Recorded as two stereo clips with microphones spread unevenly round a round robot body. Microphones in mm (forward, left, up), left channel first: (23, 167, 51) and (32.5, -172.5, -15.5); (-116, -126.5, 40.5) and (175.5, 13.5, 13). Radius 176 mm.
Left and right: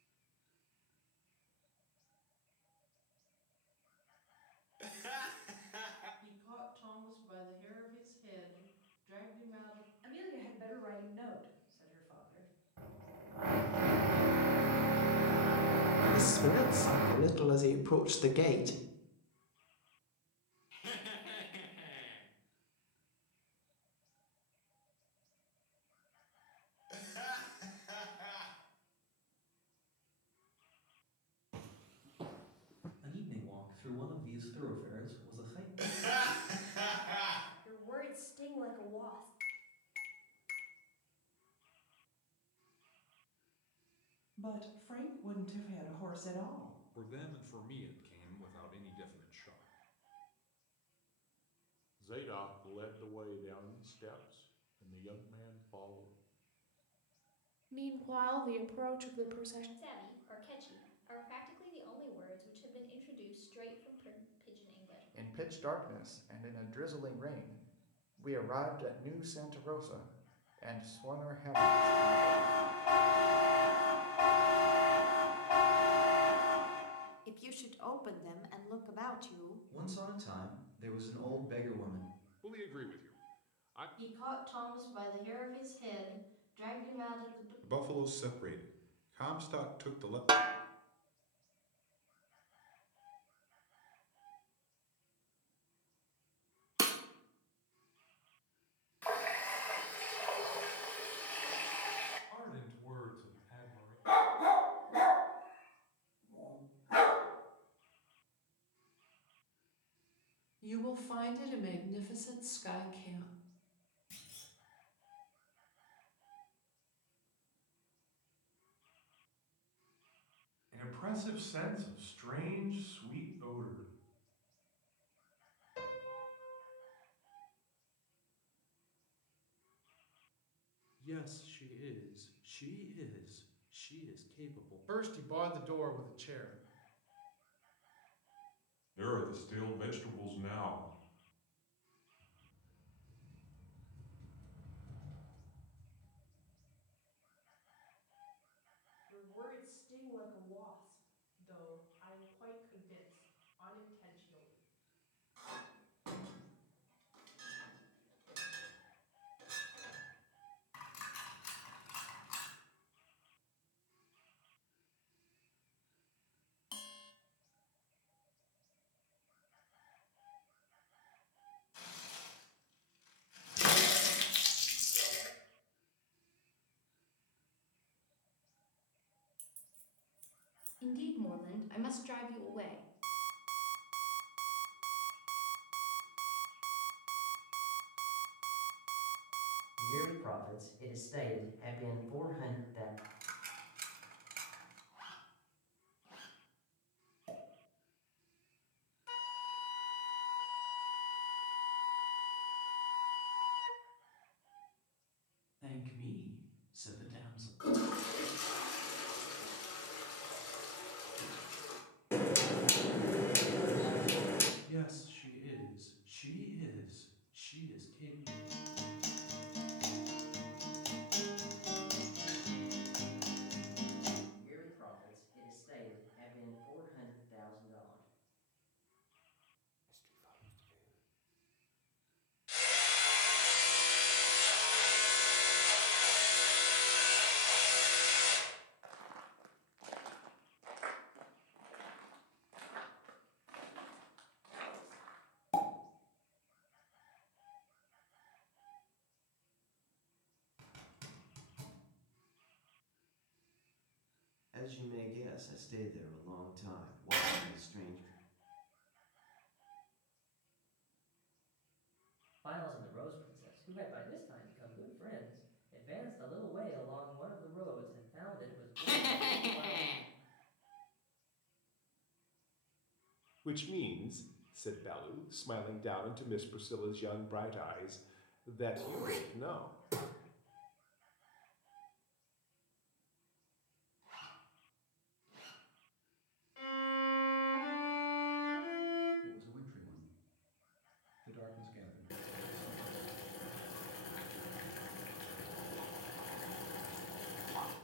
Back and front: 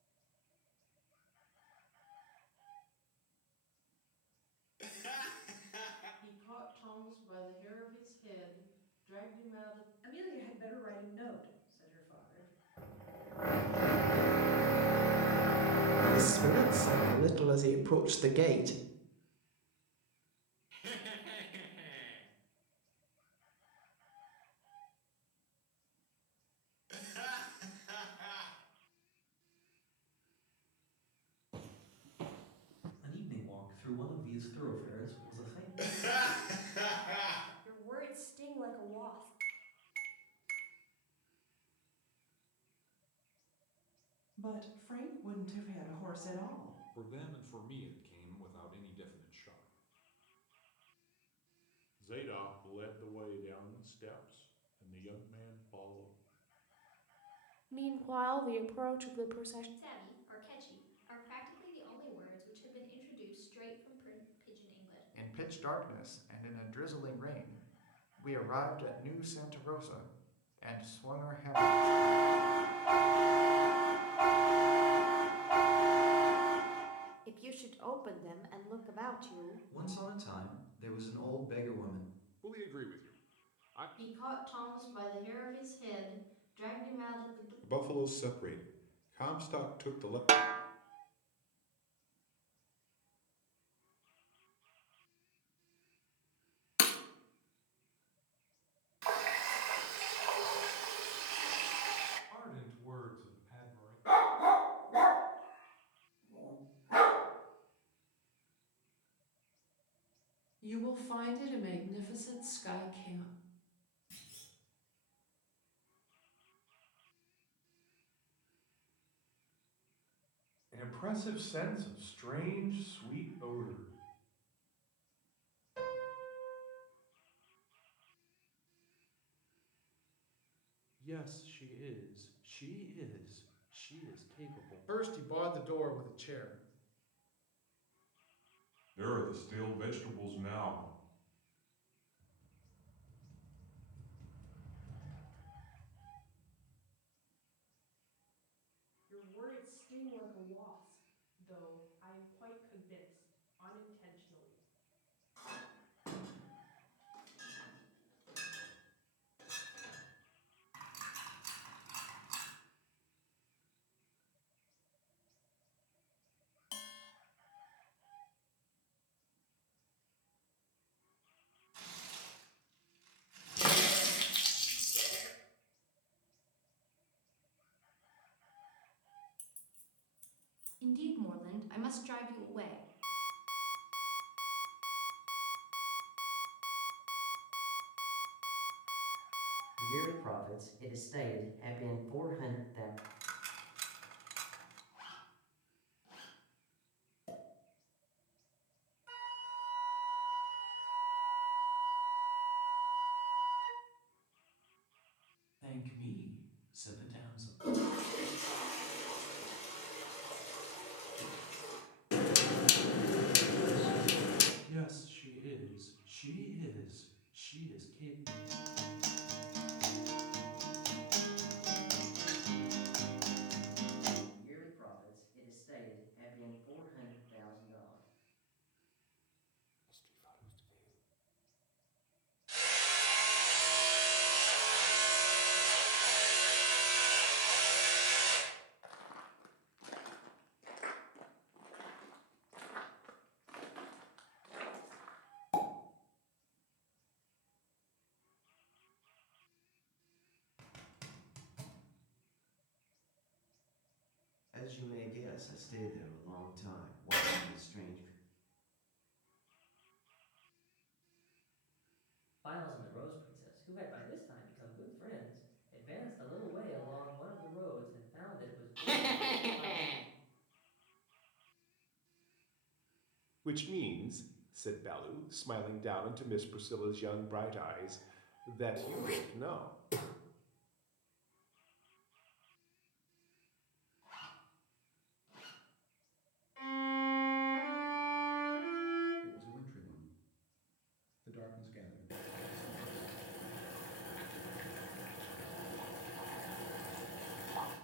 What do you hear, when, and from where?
4.8 s laughter: 130° right, 1.1 m
6.2 s a woman speaking: 110° right, 4 m
10.0 s a woman speaking: 105° right, 3.5 m
12.8 s a drill: 70° right, 1.7 m
16.1 s a woman speaking: 55° left, 1.2 m
20.7 s laughter: 60° left, 1.3 m
26.9 s laughter: 5° left, 2 m
31.5 s footsteps: 55° right, 0.5 m; by 32.9 s 15° left, 0.9 m
33.0 s a man speaking: 155° right, 3 m
35.8 s laughter: 90° right, 1.4 m
37.6 s a woman speaking: 40° left, 1.9 m
39.4 s a microwave: 25° left, 0.6 m
44.4 s a woman speaking: 170° left, 2.5 m
47.0 s a man speaking: 140° left, 0.9 m
52.0 s a man speaking: straight behind, 0.9 m
57.7 s a woman speaking: 50° right, 1.0 m
59.8 s a woman speaking: 170° left, 1.9 m
65.1 s a man speaking: 150° right, 1.0 m
71.5 s a buzzer: 120° left, 3 m
77.3 s a woman speaking: 100° left, 0.9 m
79.7 s a man speaking: 130° right, 1.7 m
82.4 s a man speaking: 30° right, 0.8 m
84.0 s a woman speaking: 125° right, 4 m
87.6 s a man speaking: 95° right, 1.0 m
90.3 s a snare drum: 30° right, 0.9 m
96.8 s breaking glass: 175° right, 0.9 m
99.0 s a running tap: straight ahead, 0.8 m
102.3 s a man speaking: 115° left, 3 m
104.0 s a dog barking: 145° left, 3 m
110.6 s a woman speaking: 155° left, 1.6 m
114.1 s a clunk: 150° left, 3.5 m
120.7 s a man speaking: 75° right, 2.5 m
125.8 s a piano: 115° left, 2 m
131.0 s a woman speaking: 110° left, 0.9 m
134.9 s a man speaking: 110° right, 1.2 m
139.0 s a man speaking: 80° left, 2.5 m
142.2 s a rattle: 35° right, 1.7 m
149.1 s a woman speaking: 140° left, 2.5 m
155.4 s a clink: 70° right, 3 m
160.7 s a dropped coin: 65° left, 3 m
166.7 s a bell: 165° left, 0.6 m
171.7 s tearing paper: 65° left, 2 m
173.6 s a crack: 135° left, 1.2 m
179.4 s keys jangling: 85° right, 2.0 m
180.8 s a woman speaking: 20° left, 1.5 m
183.0 s an alarm clock: 65° right, 0.6 m
189.8 s a man speaking: 60° left, 3 m
193.0 s a dropped coin: 25° right, 0.9 m
194.9 s a zipper: straight behind, 2.5 m
197.3 s a pop: 90° right, 3 m
199.1 s a flute: 110° left, 0.7 m
205.6 s a woman speaking: straight behind, 2.5 m
207.6 s a toilet flushing: 135° left, 1.4 m
212.1 s knocking: 175° right, 0.5 m
214.6 s a woman speaking: 60° left, 2 m
218.3 s a guitar: 15° left, 1.1 m
224.3 s a man speaking: 145° left, 3 m
229.9 s whispering: 85° right, 0.8 m
232.5 s hammering: 105° left, 2 m
238.8 s footsteps: 140° right, 1.1 m; by 245.2 s 60° right, 3.5 m
245.5 s a pop: 165° left, 1.3 m
250.6 s a zipper: 60° right, 3 m
254.5 s a man speaking: 125° right, 2.5 m
257.1 s writing: 105° right, 1.7 m
262.4 s a man speaking: 160° right, 2.5 m
268.8 s laughter: 115° left, 1.2 m
273.4 s a man speaking: 10° left, 0.7 m
278.8 s throat clearing: 115° right, 0.9 m
284.0 s a zipper: 145° right, 3.5 m
286.6 s a violin: 145° left, 2.5 m
289.2 s a man speaking: 95° right, 3 m
292.1 s boiling: 145° left, 1.4 m